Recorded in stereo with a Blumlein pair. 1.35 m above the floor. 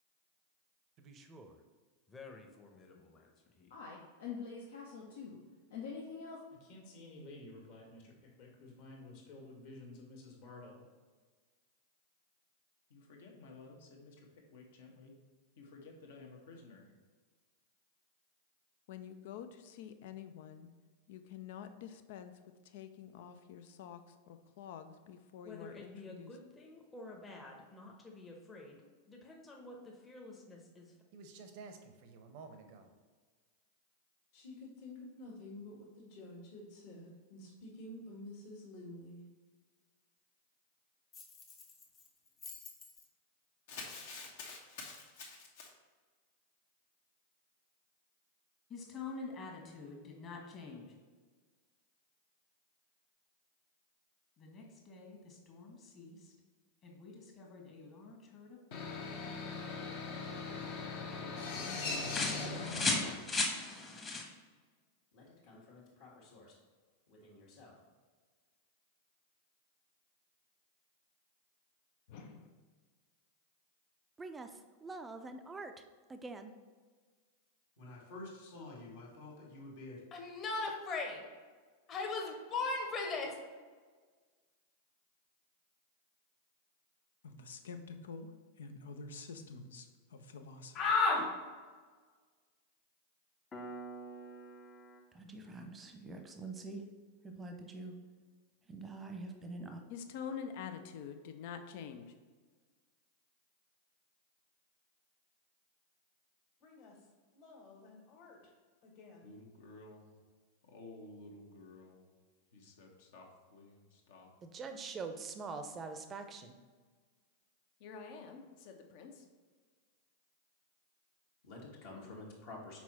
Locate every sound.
1.0 s a man speaking: 35° right, 0.8 m; by 3.8 s 40° left, 1.8 m
3.7 s a woman speaking: 60° left, 1.0 m
6.5 s a man speaking: 50° left, 1.9 m
12.9 s a man speaking: 55° left, 1.2 m
18.9 s a woman speaking: 55° left, 0.5 m
25.4 s a woman speaking: 15° left, 1.0 m
31.1 s a man speaking: 45° right, 0.8 m
34.3 s a woman speaking: 45° left, 1.7 m
41.1 s keys jangling: 25° left, 1.0 m
43.7 s crumpling: 55° left, 1.3 m
48.7 s a woman speaking: 30° left, 1.7 m
54.4 s a woman speaking: 35° left, 1.8 m
58.7 s sawing: 45° left, 1.1 m
62.1 s a bird: 20° left, 1.2 m
65.1 s a man speaking: 50° left, 1.7 m
72.1 s a whoosh: 50° left, 0.7 m
74.2 s a woman speaking: 15° right, 0.5 m
77.8 s a man speaking: 55° left, 2 m
80.1 s a shout: 30° left, 1.3 m
87.2 s a man speaking: 65° left, 0.7 m
90.8 s a shout: 30° left, 1.6 m
93.5 s a piano: 20° left, 0.8 m
95.1 s a woman speaking: 20° right, 0.9 m
99.9 s a woman speaking: 50° left, 0.6 m
106.6 s a woman speaking: 45° left, 2.0 m
109.2 s a man speaking: 60° left, 1.4 m
114.4 s a woman speaking: 25° right, 0.7 m
117.8 s a woman speaking: 45° left, 0.9 m
121.4 s a man speaking: 55° left, 1.6 m